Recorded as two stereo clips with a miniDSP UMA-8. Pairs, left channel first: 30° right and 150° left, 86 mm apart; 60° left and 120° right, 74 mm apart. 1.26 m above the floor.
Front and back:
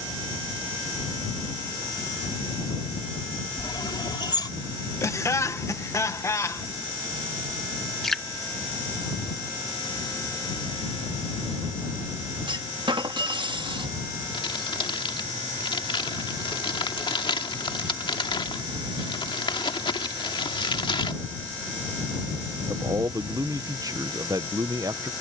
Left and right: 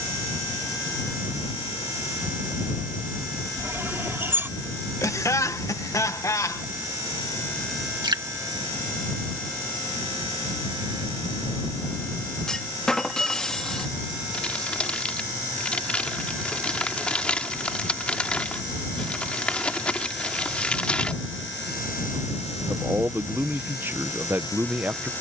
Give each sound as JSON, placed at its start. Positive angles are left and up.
{"t": 3.6, "sound": "a bird", "azimuth_deg": -60}
{"t": 5.0, "sound": "laughter", "azimuth_deg": 20}
{"t": 8.0, "sound": "dripping", "azimuth_deg": -115}
{"t": 12.5, "sound": "a clunk", "azimuth_deg": 140}
{"t": 14.3, "sound": "crumpling", "azimuth_deg": -15}
{"t": 22.7, "sound": "a man speaking", "azimuth_deg": 180}